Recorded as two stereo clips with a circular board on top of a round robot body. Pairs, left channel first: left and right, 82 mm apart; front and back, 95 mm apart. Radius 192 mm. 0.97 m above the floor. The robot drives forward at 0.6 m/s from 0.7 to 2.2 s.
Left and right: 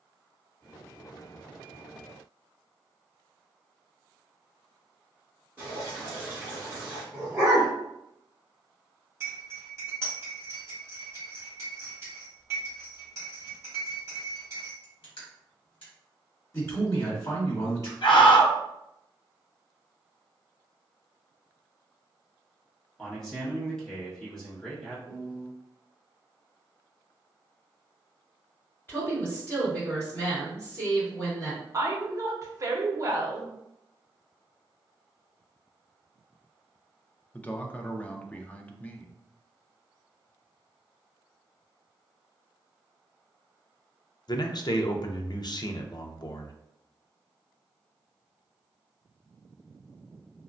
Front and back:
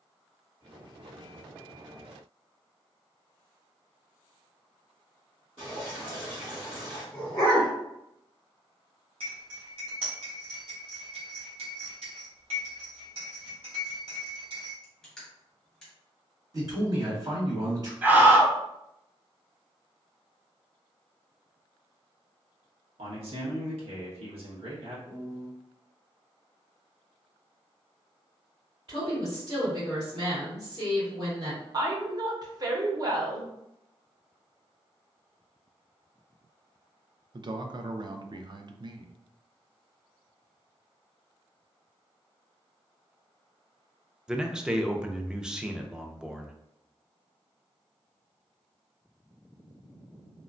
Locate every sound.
5.6 s dripping: 155° right, 0.6 m
7.1 s a dog barking: 40° right, 0.6 m
9.2 s cutlery clinking: 150° right, 0.7 m
14.8 s crushing: 85° left, 1.0 m
16.5 s a man speaking: 140° left, 1.8 m
18.0 s a scream: 105° left, 0.8 m
23.0 s a man speaking: 170° left, 1.3 m
25.1 s a piano: 155° right, 1.4 m
28.9 s a woman speaking: 150° left, 2.0 m
31.7 s a woman speaking: 135° right, 0.8 m
37.3 s a man speaking: 155° left, 0.5 m
44.3 s a man speaking: 100° left, 0.6 m